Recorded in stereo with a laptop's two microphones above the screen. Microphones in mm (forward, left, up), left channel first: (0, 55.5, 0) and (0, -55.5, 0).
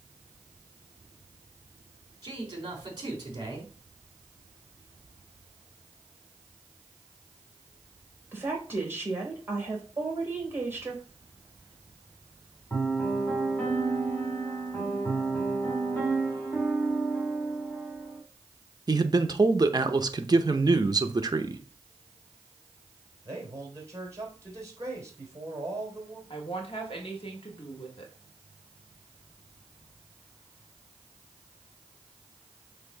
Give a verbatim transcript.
Did you eat enough for two today? The fact is, she added, I have already engaged her. He had been told that Atlas could give him news of the tree. They hold the church up to disgrace before all the world. I won't have anything to do with it.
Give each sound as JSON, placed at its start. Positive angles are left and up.
{"t": 2.2, "sound": "a man speaking", "side_deg": -35, "distance_m": 3.5}
{"t": 8.3, "sound": "a woman speaking", "side_deg": -20, "distance_m": 3.5}
{"t": 12.7, "sound": "a piano", "side_deg": 10, "distance_m": 3.5}
{"t": 18.9, "sound": "a man speaking", "side_deg": -35, "distance_m": 0.8}
{"t": 23.2, "sound": "a man speaking", "side_deg": -25, "distance_m": 4.0}
{"t": 26.3, "sound": "a woman speaking", "side_deg": 50, "distance_m": 1.6}